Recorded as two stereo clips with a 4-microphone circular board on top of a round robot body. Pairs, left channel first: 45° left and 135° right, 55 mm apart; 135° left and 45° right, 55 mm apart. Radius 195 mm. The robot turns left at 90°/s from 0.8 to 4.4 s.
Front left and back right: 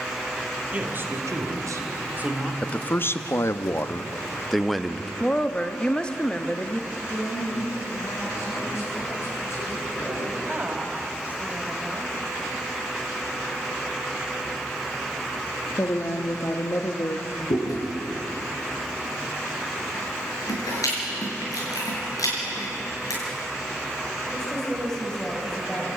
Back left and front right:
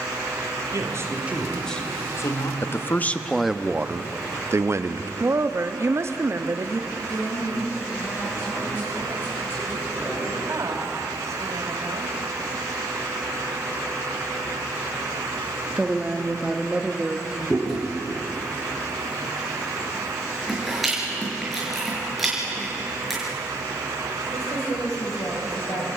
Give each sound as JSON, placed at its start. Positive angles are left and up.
{"t": 0.7, "sound": "a man speaking", "azimuth_deg": -65, "distance_m": 2.5}
{"t": 2.6, "sound": "a man speaking", "azimuth_deg": 120, "distance_m": 1.2}
{"t": 5.2, "sound": "a woman speaking", "azimuth_deg": -25, "distance_m": 1.4}
{"t": 6.9, "sound": "a man speaking", "azimuth_deg": 85, "distance_m": 8.5}
{"t": 10.5, "sound": "a woman speaking", "azimuth_deg": -65, "distance_m": 3.5}
{"t": 15.8, "sound": "a woman speaking", "azimuth_deg": 25, "distance_m": 1.6}
{"t": 17.5, "sound": "chewing", "azimuth_deg": 45, "distance_m": 6.5}
{"t": 24.3, "sound": "a woman speaking", "azimuth_deg": 125, "distance_m": 4.5}